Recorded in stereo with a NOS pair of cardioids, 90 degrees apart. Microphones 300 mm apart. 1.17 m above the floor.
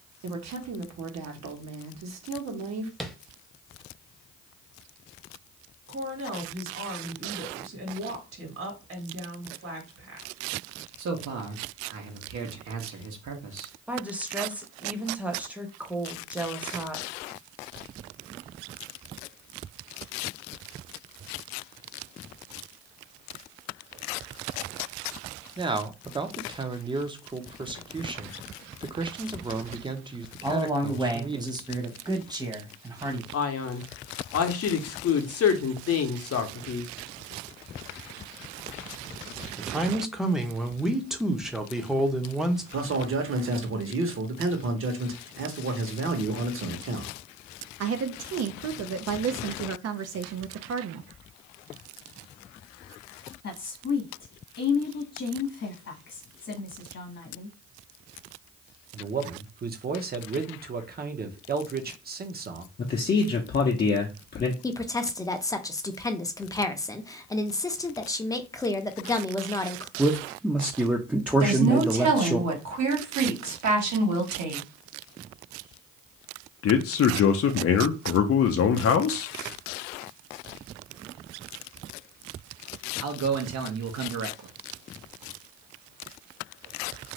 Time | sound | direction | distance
0.2 | a woman speaking | 60° right | 1.1 m
3.0 | tapping | straight ahead | 0.5 m
5.9 | a woman speaking | 45° right | 1.5 m
11.0 | a man speaking | 70° right | 1.0 m
13.9 | a woman speaking | 5° right | 0.9 m
25.6 | a man speaking | 15° right | 0.7 m
30.4 | a man speaking | 15° right | 1.0 m
33.3 | a man speaking | 55° left | 0.8 m
39.6 | a man speaking | straight ahead | 0.7 m
42.7 | a man speaking | 45° right | 1.1 m
47.8 | a woman speaking | 55° right | 0.6 m
53.4 | a woman speaking | 50° left | 1.2 m
58.9 | a man speaking | 30° right | 0.7 m
62.8 | a man speaking | 35° left | 0.6 m
64.6 | a woman speaking | 10° left | 0.6 m
70.0 | a man speaking | 5° right | 0.6 m
71.4 | a woman speaking | 70° right | 1.3 m
76.6 | a man speaking | 50° left | 0.5 m
83.0 | a man speaking | 55° right | 0.8 m